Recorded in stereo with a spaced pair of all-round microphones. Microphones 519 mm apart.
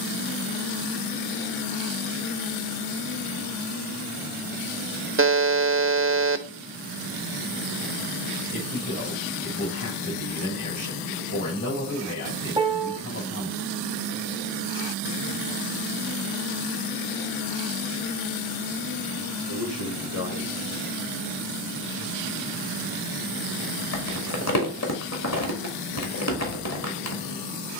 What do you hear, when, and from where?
5.2 s a buzzer: 25° right (ahead or behind), 0.7 m
8.5 s a man speaking: 30° left (ahead or behind), 5.5 m
12.6 s a piano: 10° right (ahead or behind), 0.9 m
19.5 s a man speaking: 30° left (ahead or behind), 1.6 m
23.9 s crumpling: 30° left (ahead or behind), 1.8 m